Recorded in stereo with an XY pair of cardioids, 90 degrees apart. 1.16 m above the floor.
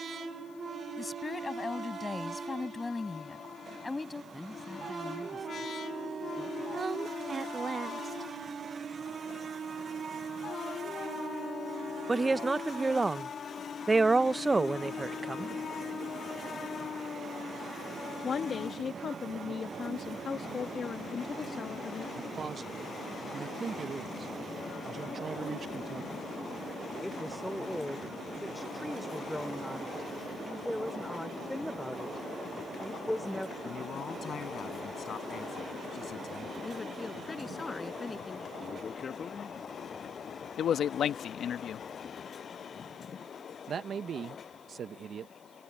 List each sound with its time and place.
1.0 s a woman speaking: 30° left; by 4.2 s 20° left
4.3 s a man speaking: 5° left
6.7 s a woman speaking: 45° right
12.1 s a woman speaking: 25° right
18.2 s a woman speaking: 50° left
22.1 s a man speaking: 50° right
27.0 s a woman speaking: straight ahead
33.6 s a man speaking: 55° left
36.6 s a woman speaking: 25° left
38.6 s a man speaking: 45° left
40.6 s a man speaking: 65° left
43.7 s a man speaking: 60° right